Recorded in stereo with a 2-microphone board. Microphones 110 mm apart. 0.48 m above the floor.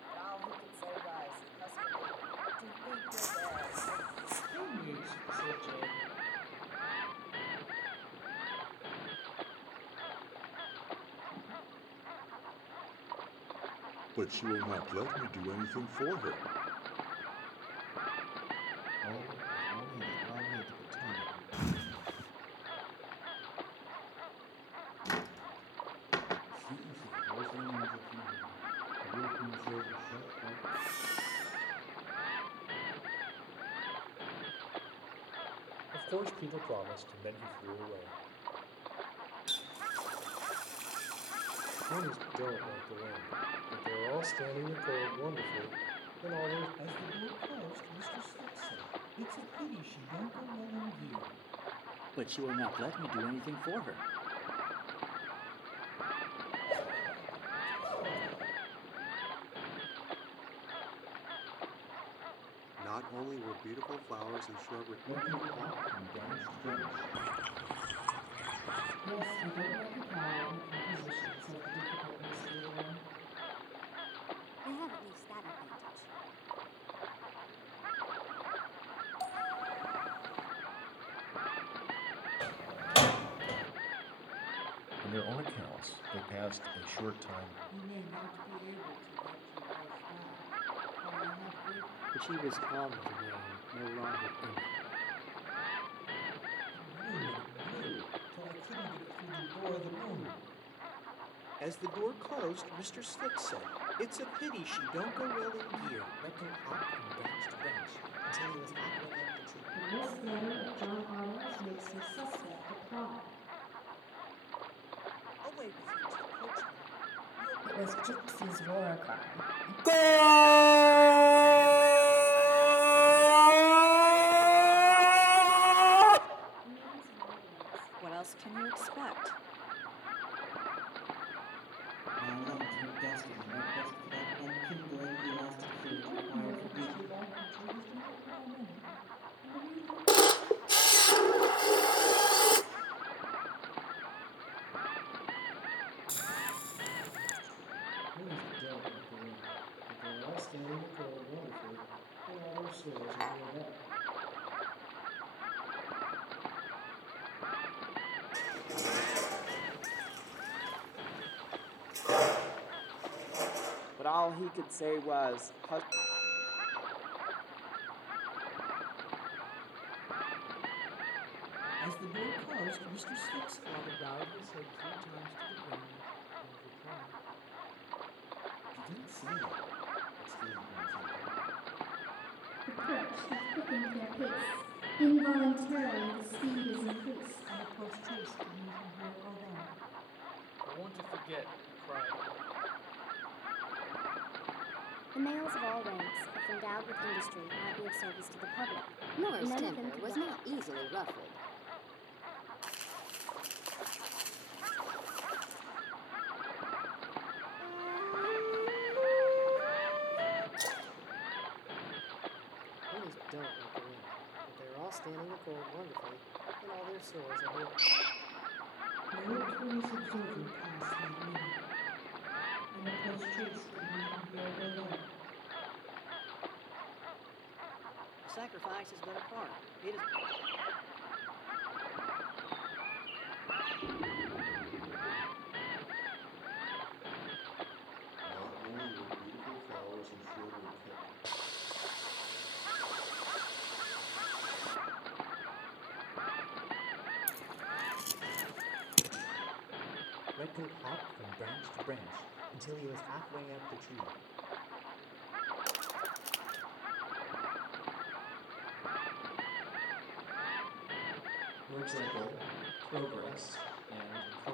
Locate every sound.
0.1 s a woman speaking: 20° right (ahead or behind), 2 m
3.1 s footsteps: 25° right (ahead or behind), 1.6 m; by 4.4 s 20° right (ahead or behind), 2.5 m
4.5 s a woman speaking: 70° right (ahead or behind), 6 m
11.3 s a thud: 35° right (ahead or behind), 7 m
14.2 s a man speaking: 25° right (ahead or behind), 1.0 m
19.0 s a man speaking: 40° right (ahead or behind), 4 m
21.5 s a thud: 25° left (ahead or behind), 0.9 m
25.1 s a cupboard door: 30° left (ahead or behind), 0.6 m
26.5 s a man speaking: centre (ahead or behind), 6.5 m
30.7 s a squeak: 25° right (ahead or behind), 9.5 m
35.9 s a man speaking: 60° right (ahead or behind), 1.6 m
39.5 s a running tap: 5° right (ahead or behind), 2.0 m
41.9 s a man speaking: 35° right (ahead or behind), 1.7 m
46.8 s a man speaking: 70° right (ahead or behind), 3 m
52.2 s a man speaking: 15° right (ahead or behind), 1.0 m
56.5 s a zipper: 60° left (ahead or behind), 3 m
62.8 s a man speaking: 5° right (ahead or behind), 0.9 m
65.1 s a man speaking: 65° right (ahead or behind), 8.5 m
67.2 s chewing: 20° left (ahead or behind), 1.2 m
69.0 s a woman speaking: 65° right (ahead or behind), 4 m
74.7 s a woman speaking: 20° left (ahead or behind), 0.7 m
79.2 s a bell: 25° left (ahead or behind), 9 m
82.4 s a door slam: 60° left (ahead or behind), 1.3 m
85.0 s a man speaking: 15° right (ahead or behind), 1.9 m
87.7 s a woman speaking: 60° right (ahead or behind), 5.5 m
92.1 s a man speaking: 10° right (ahead or behind), 1.1 m
96.7 s a man speaking: 65° left (ahead or behind), 2.5 m
101.6 s a man speaking: 5° right (ahead or behind), 1.5 m
106.2 s a man speaking: 35° right (ahead or behind), 2.5 m
109.7 s a woman speaking: 5° right (ahead or behind), 5.5 m
115.4 s a woman speaking: 25° left (ahead or behind), 1.6 m
117.7 s a woman speaking: 25° right (ahead or behind), 2.5 m
119.8 s a shout: 20° left (ahead or behind), 1.1 m
126.6 s a woman speaking: 60° right (ahead or behind), 4.5 m
128.0 s a woman speaking: 5° right (ahead or behind), 0.7 m
132.2 s a man speaking: 65° right (ahead or behind), 9 m
135.9 s a woman speaking: 65° right (ahead or behind), 3.5 m
140.1 s a camera shutter: 45° left (ahead or behind), 0.9 m
146.1 s frying: 50° left (ahead or behind), 4 m
148.2 s a man speaking: 80° right, 6.5 m
153.2 s tapping: 10° left (ahead or behind), 1.4 m
158.3 s cutlery clinking: 30° right (ahead or behind), 6.5 m
164.0 s a woman speaking: 20° left (ahead or behind), 0.7 m
165.9 s a bell: 30° left (ahead or behind), 0.5 m
171.8 s a man speaking: 60° right (ahead or behind), 3.5 m
173.7 s a woman speaking: 40° left (ahead or behind), 1.6 m
178.7 s a man speaking: 65° right (ahead or behind), 4.5 m
182.7 s a woman speaking: 15° right (ahead or behind), 6.5 m
187.5 s a woman speaking: 30° right (ahead or behind), 3 m
190.7 s a man speaking: 10° right (ahead or behind), 2 m
195.2 s a woman speaking: 20° left (ahead or behind), 0.7 m
199.2 s a woman speaking: 35° right (ahead or behind), 1.0 m
202.6 s crumpling: 10° right (ahead or behind), 4.5 m
207.6 s a flute: 65° right (ahead or behind), 1.5 m
210.6 s a splash: 40° right (ahead or behind), 3 m
212.9 s a man speaking: 30° right (ahead or behind), 1.1 m
217.8 s a drill: 55° right (ahead or behind), 3.5 m
219.1 s a woman speaking: 65° right (ahead or behind), 6 m
222.7 s a woman speaking: 70° right (ahead or behind), 9.5 m
228.2 s a man speaking: 10° right (ahead or behind), 0.9 m
230.1 s a bird: 30° right (ahead or behind), 7.5 m
233.8 s a splash: 10° right (ahead or behind), 0.7 m
238.2 s a man speaking: 75° right (ahead or behind), 8 m
241.2 s a hiss: 40° left (ahead or behind), 0.8 m
247.3 s scissors: 80° right, 2 m
250.4 s a man speaking: 30° right (ahead or behind), 1.3 m
255.7 s a crack: 85° right, 1.0 m
261.7 s a man speaking: 50° right (ahead or behind), 6.5 m